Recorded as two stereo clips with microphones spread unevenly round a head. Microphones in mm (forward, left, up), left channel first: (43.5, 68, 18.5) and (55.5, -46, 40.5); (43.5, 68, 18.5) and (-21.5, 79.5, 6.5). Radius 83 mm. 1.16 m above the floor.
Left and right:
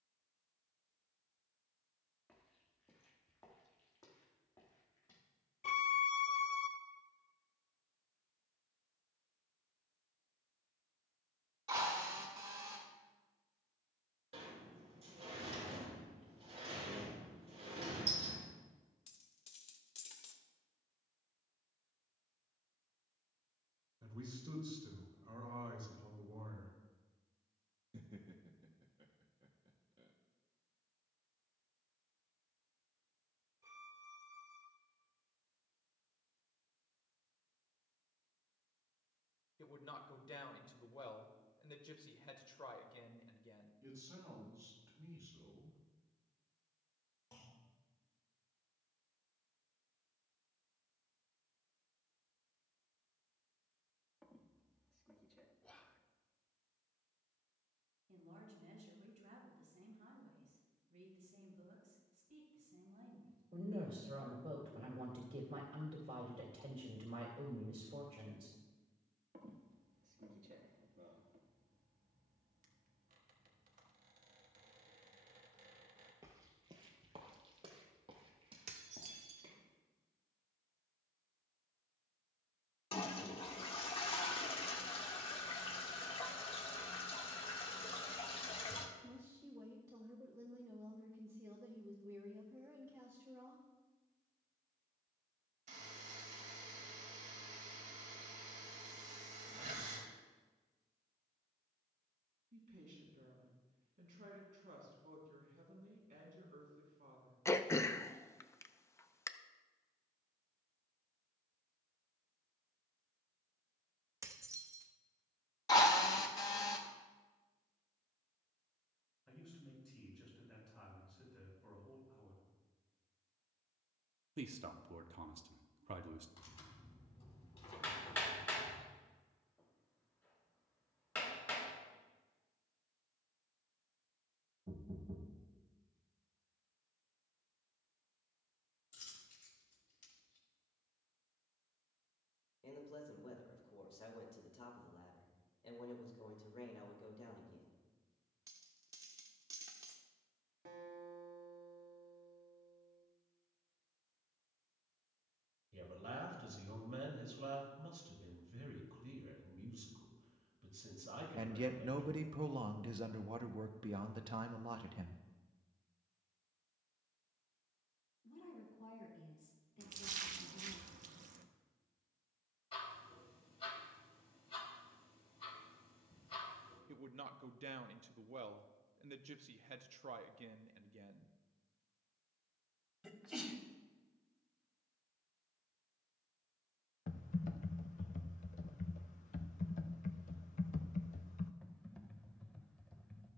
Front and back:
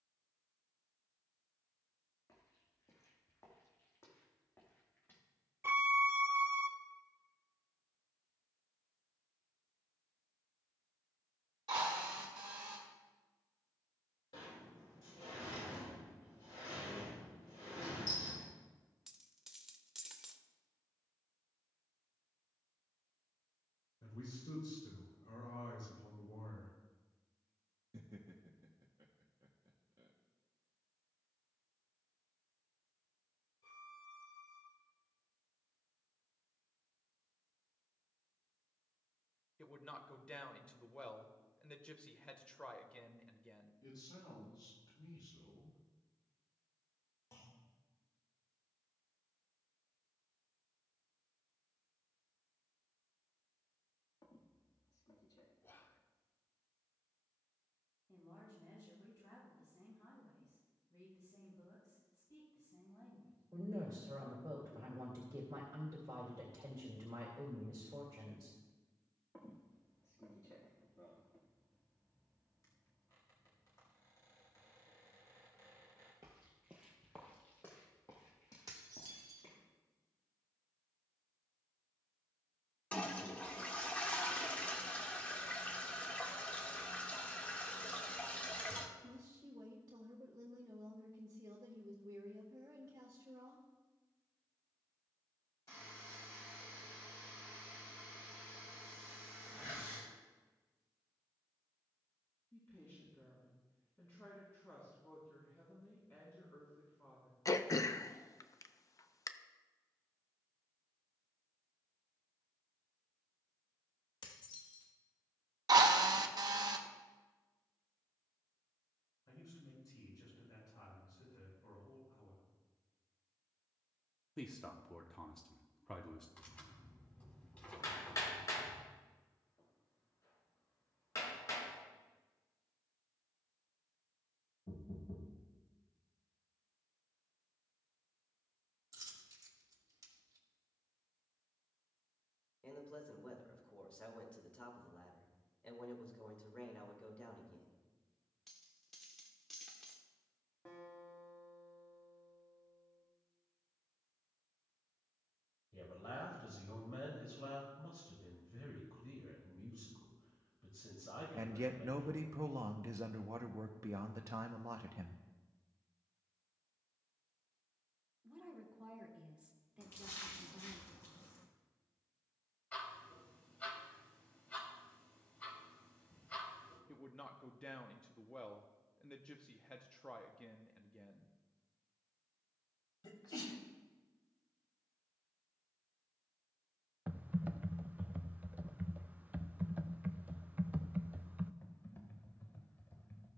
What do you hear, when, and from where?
2.3 s footsteps: 15° left, 3.5 m; by 5.2 s 45° left, 4 m
5.6 s a violin: 125° left, 0.9 m
11.7 s a drill: 145° right, 1.8 m
14.3 s a sliding door: 55° right, 5 m
19.1 s a dropped coin: 80° left, 1.1 m
24.0 s a man speaking: 35° right, 3 m
27.9 s laughter: 145° right, 0.8 m
33.6 s a violin: 25° right, 3 m
39.6 s a man speaking: 70° left, 1.2 m
43.8 s a man speaking: 20° right, 5.5 m
47.3 s a clunk: 35° left, 1.9 m
54.2 s a squeak: 10° left, 1.6 m
55.6 s whispering: 35° left, 0.8 m
58.1 s a woman speaking: 70° right, 5.5 m
63.5 s a woman speaking: 130° right, 2.0 m
69.3 s a squeak: 80° right, 1.6 m
76.2 s footsteps: 135° right, 1.6 m; by 79.5 s 50° right, 4 m
78.7 s dishes clattering: 125° right, 0.7 m
82.9 s a toilet flushing: 60° left, 1.7 m
89.0 s a woman speaking: 155° right, 1.4 m
95.7 s a buzzer: 75° right, 3 m
102.5 s a woman speaking: 85° right, 3.5 m
107.5 s throat clearing: 30° left, 0.6 m
114.2 s dishes clattering: 20° right, 1.0 m
115.7 s a drill: 160° left, 0.9 m
119.3 s a man speaking: 10° left, 5.5 m
124.4 s a man speaking: 100° right, 0.7 m
126.4 s tearing paper: 60° left, 4 m
127.8 s hammering: 25° left, 4.5 m
134.7 s knocking: 45° right, 1.2 m
138.9 s a dropped coin: 140° left, 2.5 m
142.6 s a man speaking: 60° left, 3 m
148.5 s a dropped coin: 80° right, 0.8 m
150.7 s a guitar: 90° right, 1.3 m
155.7 s a man speaking: 70° right, 2.5 m
161.4 s a man speaking: 140° right, 0.6 m
168.2 s a woman speaking: 100° left, 2.5 m
169.8 s a splash: 85° right, 0.7 m
172.7 s ticking: 55° left, 2.5 m
176.9 s a man speaking: 95° right, 0.5 m
183.0 s a sneeze: 5° left, 2.5 m
187.1 s typing on a keyboard: 105° left, 0.6 m
191.6 s typing on a keyboard: 5° left, 1.1 m